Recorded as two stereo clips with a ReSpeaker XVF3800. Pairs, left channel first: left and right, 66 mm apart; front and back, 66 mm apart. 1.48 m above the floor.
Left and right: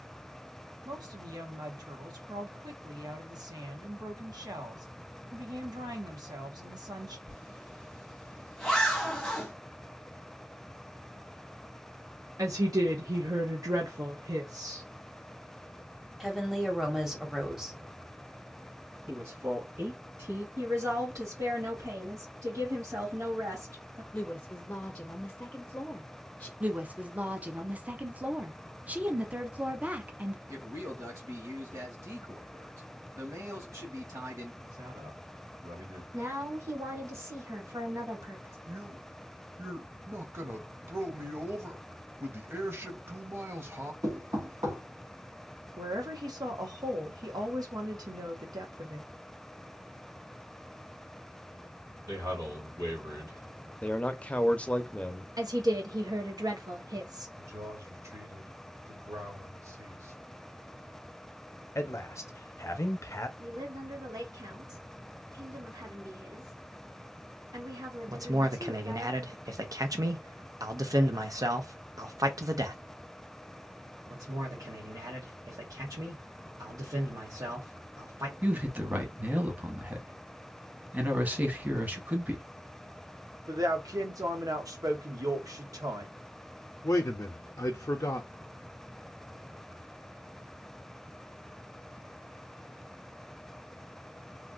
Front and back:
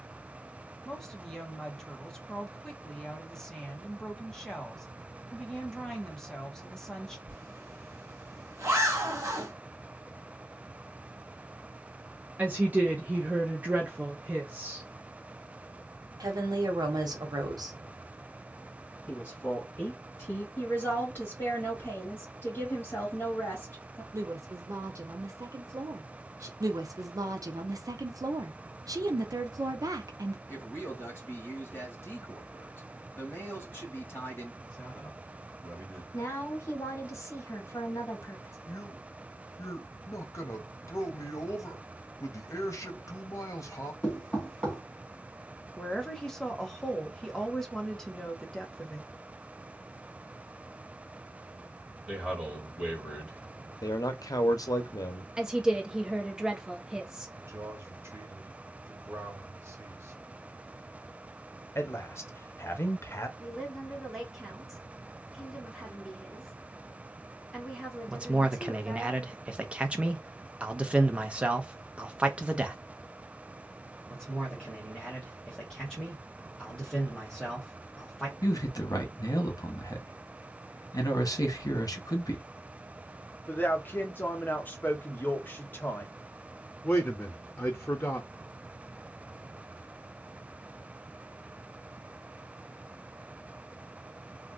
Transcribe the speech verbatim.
Most of the young mud turtles crawled quickly out of the sand and broken shells and began drying themselves in the sunshine. As he did, he heard a dreadful hiss. Heavenly aromas arose. He was full eighteen. He resolved to spare no pains, to give himself no rest. But Lewis was lodging on the second floor. Lewis was lodging on the second floor. She in the third floor back, and... If real ducks be used as decoy birds, the males should be tied in... Shut up. Now he wanted to see her for another purpose. You, you're not gonna throw me over with the airship two miles, huh? Wherever he saw a hole, he always wanted to know the depth of it. They huddled, wavered. They are not cowards like men. As he did, he heard a dreadful hiss. The jaws retreated, the growling ceased. At last, having pat... We lived under the Lake Count. Kingdom of Heaven be his. And we have... What's more, the Canadian added, if they catch me, I'll defend myself. I'll fight to the death. What's more, the Canadian added, if they catch me, I'll defend myself. I'll fight... You've hit the right nail upon the head, and are as safe here as you could be. For thou kent I'm an outspoken Yorkshire type. Wait a minute, I'd forgot.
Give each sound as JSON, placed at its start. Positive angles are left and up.
{"t": 0.8, "sound": "a woman speaking", "azimuth_deg": -80, "distance_m": 1.3}
{"t": 7.3, "sound": "a zipper", "azimuth_deg": 170, "distance_m": 1.2}
{"t": 12.4, "sound": "a woman speaking", "azimuth_deg": -115, "distance_m": 0.8}
{"t": 16.2, "sound": "a woman speaking", "azimuth_deg": -175, "distance_m": 1.1}
{"t": 19.1, "sound": "a man speaking", "azimuth_deg": -40, "distance_m": 1.4}
{"t": 20.6, "sound": "a woman speaking", "azimuth_deg": -55, "distance_m": 1.9}
{"t": 24.1, "sound": "a woman speaking", "azimuth_deg": 160, "distance_m": 0.6}
{"t": 26.6, "sound": "a woman speaking", "azimuth_deg": -155, "distance_m": 0.7}
{"t": 30.5, "sound": "a man speaking", "azimuth_deg": -55, "distance_m": 1.9}
{"t": 34.6, "sound": "a man speaking", "azimuth_deg": -75, "distance_m": 1.8}
{"t": 36.1, "sound": "a woman speaking", "azimuth_deg": -45, "distance_m": 1.6}
{"t": 38.7, "sound": "a man speaking", "azimuth_deg": -40, "distance_m": 1.2}
{"t": 44.0, "sound": "knocking", "azimuth_deg": -75, "distance_m": 1.2}
{"t": 45.8, "sound": "a woman speaking", "azimuth_deg": -85, "distance_m": 1.2}
{"t": 52.1, "sound": "a man speaking", "azimuth_deg": -90, "distance_m": 2.5}
{"t": 53.8, "sound": "a man speaking", "azimuth_deg": 20, "distance_m": 0.6}
{"t": 55.4, "sound": "a woman speaking", "azimuth_deg": -100, "distance_m": 1.1}
{"t": 57.4, "sound": "a man speaking", "azimuth_deg": -130, "distance_m": 1.4}
{"t": 61.8, "sound": "a man speaking", "azimuth_deg": 45, "distance_m": 0.7}
{"t": 63.4, "sound": "a woman speaking", "azimuth_deg": -95, "distance_m": 1.8}
{"t": 68.1, "sound": "a man speaking", "azimuth_deg": -110, "distance_m": 0.8}
{"t": 74.1, "sound": "a man speaking", "azimuth_deg": -80, "distance_m": 1.3}
{"t": 78.4, "sound": "a man speaking", "azimuth_deg": -25, "distance_m": 1.1}
{"t": 83.5, "sound": "a man speaking", "azimuth_deg": -60, "distance_m": 1.0}
{"t": 86.8, "sound": "a man speaking", "azimuth_deg": 55, "distance_m": 0.6}